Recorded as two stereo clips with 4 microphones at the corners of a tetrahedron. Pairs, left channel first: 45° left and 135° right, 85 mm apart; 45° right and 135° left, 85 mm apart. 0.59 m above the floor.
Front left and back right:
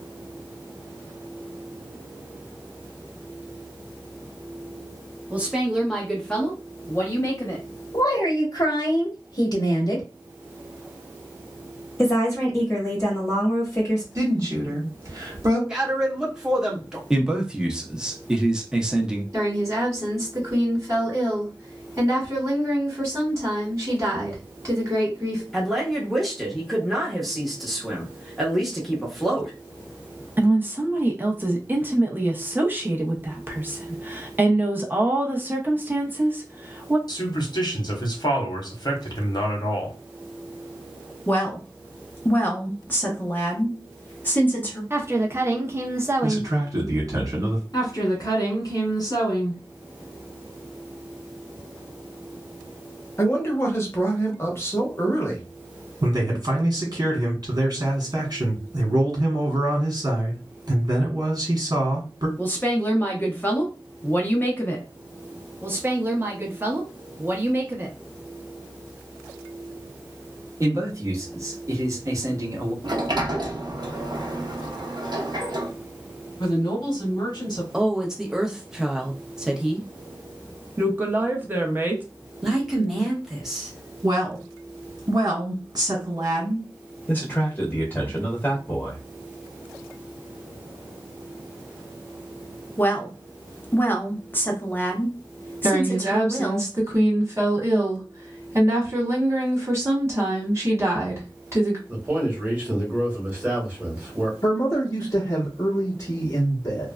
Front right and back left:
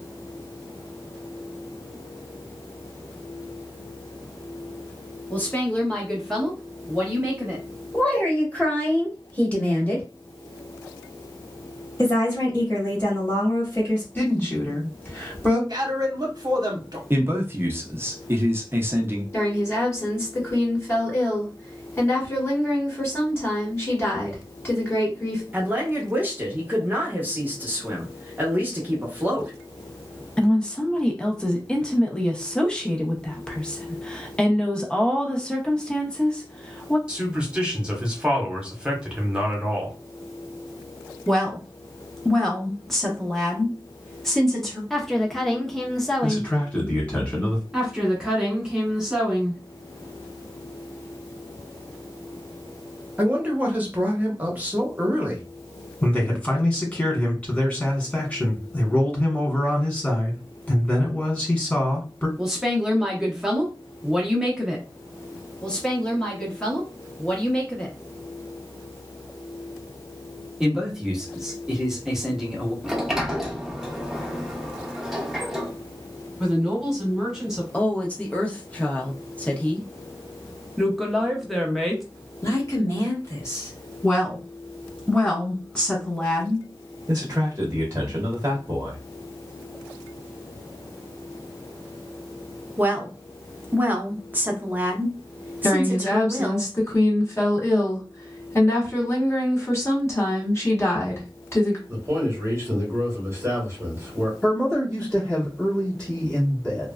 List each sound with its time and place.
5.3 s a woman speaking: 85° right, 1.0 m; by 7.7 s 65° left, 1.2 m
7.9 s a woman speaking: 25° left, 1.1 m
12.0 s a woman speaking: straight ahead, 1.3 m
14.2 s a woman speaking: 105° right, 1.3 m
15.7 s a man speaking: 145° left, 1.0 m
17.1 s a man speaking: 150° left, 0.6 m
19.3 s a woman speaking: 100° right, 1.6 m
25.5 s a woman speaking: 135° left, 1.0 m
30.4 s a woman speaking: 105° right, 0.7 m
37.1 s a man speaking: 60° left, 1.1 m
41.3 s a woman speaking: 35° left, 0.9 m
44.9 s a woman speaking: 125° right, 0.6 m
46.2 s a man speaking: 115° right, 1.8 m
47.7 s a woman speaking: 55° left, 1.5 m
53.2 s a man speaking: 80° left, 0.9 m
56.0 s a man speaking: 115° right, 1.6 m
62.4 s a woman speaking: 60° left, 0.7 m
65.6 s a woman speaking: 110° right, 0.9 m
70.6 s a man speaking: 140° right, 1.0 m
72.8 s a sliding door: 135° right, 0.7 m
76.4 s a woman speaking: 55° left, 1.3 m
77.7 s a woman speaking: 70° right, 0.6 m
80.8 s a woman speaking: 135° right, 0.7 m
82.4 s a woman speaking: 50° right, 1.2 m
84.0 s a woman speaking: 120° right, 1.7 m
87.1 s a man speaking: 100° left, 0.9 m
92.8 s a woman speaking: 90° left, 0.7 m
95.6 s a woman speaking: 90° right, 1.3 m
101.9 s a man speaking: 165° left, 1.3 m
104.4 s a man speaking: 35° left, 1.0 m